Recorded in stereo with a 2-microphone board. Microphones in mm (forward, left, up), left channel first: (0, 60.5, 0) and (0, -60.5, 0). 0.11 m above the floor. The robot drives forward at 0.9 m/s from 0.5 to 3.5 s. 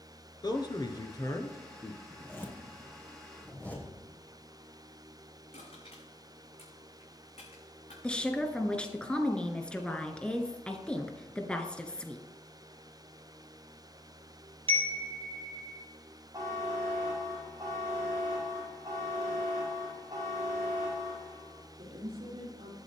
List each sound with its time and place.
0.4 s a man speaking: 35° left (ahead or behind), 1.4 m; by 2.0 s 25° left (ahead or behind), 1.9 m
2.1 s a zipper: 20° left (ahead or behind), 2.5 m; by 3.9 s 15° left (ahead or behind), 3.5 m
5.5 s crushing: 60° left (ahead or behind), 6 m
8.0 s a woman speaking: 10° left (ahead or behind), 1.3 m
14.7 s a chime: 45° right (ahead or behind), 2.5 m
16.3 s a buzzer: 30° right (ahead or behind), 5.5 m
21.8 s a woman speaking: 55° right (ahead or behind), 3.5 m